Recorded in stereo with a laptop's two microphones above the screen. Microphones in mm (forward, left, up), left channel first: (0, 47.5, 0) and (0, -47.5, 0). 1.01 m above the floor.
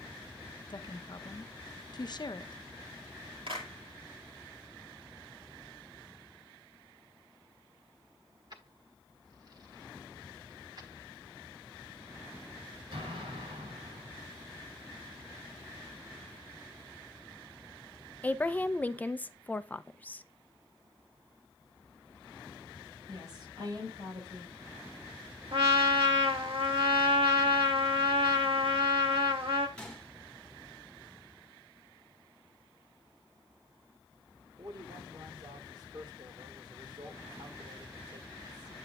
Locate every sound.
0.7 s a woman speaking: 45° left (ahead or behind), 0.7 m
3.5 s a clap: 70° right (ahead or behind), 2.5 m
8.5 s keys jangling: 50° right (ahead or behind), 1.6 m
12.9 s an explosion: 50° right (ahead or behind), 6.5 m
18.2 s a woman speaking: 15° left (ahead or behind), 0.5 m
23.1 s a woman speaking: 40° right (ahead or behind), 4.5 m
25.5 s a trumpet: 65° right (ahead or behind), 1.1 m
29.8 s a gunshot: 10° left (ahead or behind), 1.3 m
34.6 s a man speaking: 50° right (ahead or behind), 2 m